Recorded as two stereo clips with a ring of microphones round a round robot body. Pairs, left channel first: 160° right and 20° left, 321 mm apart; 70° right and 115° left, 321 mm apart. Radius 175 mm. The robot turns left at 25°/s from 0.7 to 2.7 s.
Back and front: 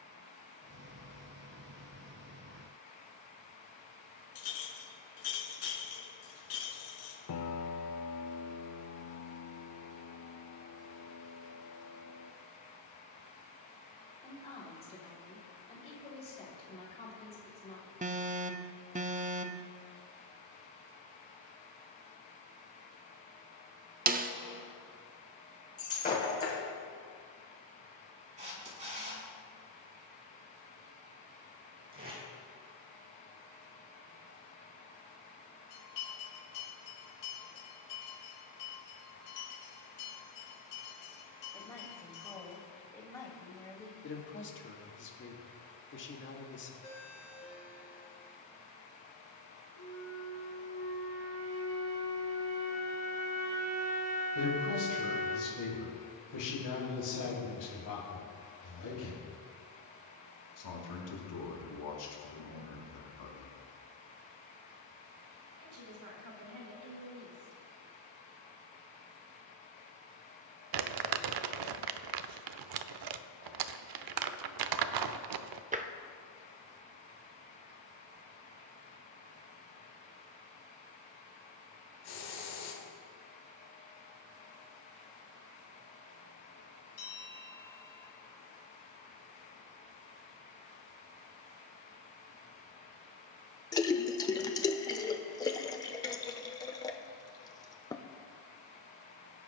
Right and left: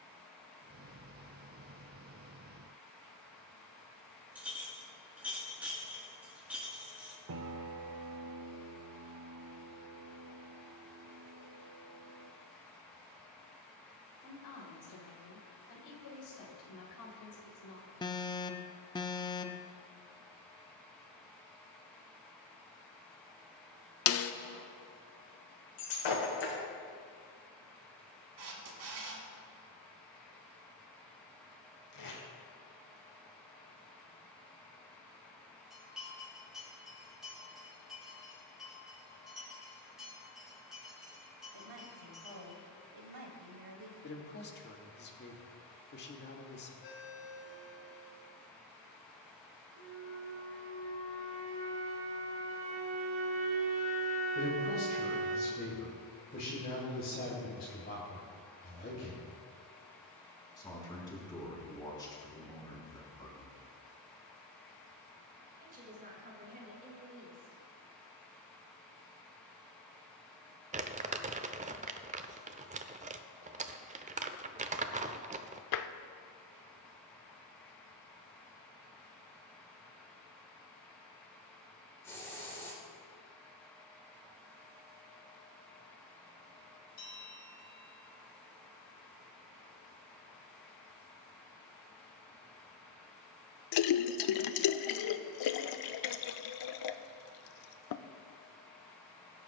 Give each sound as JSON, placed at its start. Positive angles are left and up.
{"t": 4.3, "sound": "a clink", "azimuth_deg": -160, "distance_m": 4.0}
{"t": 7.3, "sound": "a piano", "azimuth_deg": 160, "distance_m": 0.7}
{"t": 14.2, "sound": "a woman speaking", "azimuth_deg": -90, "distance_m": 3.0}
{"t": 18.0, "sound": "an alarm", "azimuth_deg": -10, "distance_m": 0.7}
{"t": 24.1, "sound": "a snare drum", "azimuth_deg": -35, "distance_m": 0.7}
{"t": 25.8, "sound": "breaking glass", "azimuth_deg": -90, "distance_m": 3.5}
{"t": 28.4, "sound": "a camera shutter", "azimuth_deg": 95, "distance_m": 4.0}
{"t": 31.9, "sound": "tape being pulled", "azimuth_deg": -40, "distance_m": 3.5}
{"t": 35.7, "sound": "a bell", "azimuth_deg": -160, "distance_m": 6.0}
{"t": 41.5, "sound": "a woman speaking", "azimuth_deg": 120, "distance_m": 2.5}
{"t": 44.0, "sound": "a man speaking", "azimuth_deg": -115, "distance_m": 2.0}
{"t": 46.8, "sound": "a ringtone", "azimuth_deg": -85, "distance_m": 4.5}
{"t": 49.8, "sound": "a flute", "azimuth_deg": 65, "distance_m": 3.0}
{"t": 54.4, "sound": "a man speaking", "azimuth_deg": -130, "distance_m": 3.5}
{"t": 60.6, "sound": "a man speaking", "azimuth_deg": -145, "distance_m": 4.0}
{"t": 65.6, "sound": "a woman speaking", "azimuth_deg": 50, "distance_m": 4.0}
{"t": 70.7, "sound": "crumpling", "azimuth_deg": 45, "distance_m": 0.6}
{"t": 75.7, "sound": "tapping", "azimuth_deg": -45, "distance_m": 0.8}
{"t": 82.0, "sound": "a hiss", "azimuth_deg": -150, "distance_m": 4.5}
{"t": 87.0, "sound": "a bell", "azimuth_deg": -110, "distance_m": 5.0}
{"t": 93.7, "sound": "a splash", "azimuth_deg": -80, "distance_m": 0.7}